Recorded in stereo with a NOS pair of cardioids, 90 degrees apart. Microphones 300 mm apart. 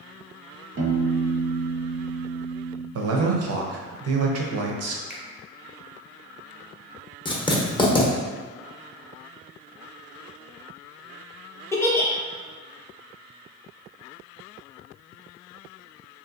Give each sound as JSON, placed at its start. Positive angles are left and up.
{"t": 0.8, "sound": "a piano", "azimuth_deg": -45, "distance_m": 0.6}
{"t": 3.0, "sound": "a man speaking", "azimuth_deg": -55, "distance_m": 0.6}
{"t": 5.1, "sound": "a finger snap", "azimuth_deg": -5, "distance_m": 0.6}
{"t": 7.2, "sound": "writing", "azimuth_deg": 15, "distance_m": 0.7}
{"t": 11.7, "sound": "a giggle", "azimuth_deg": 10, "distance_m": 0.5}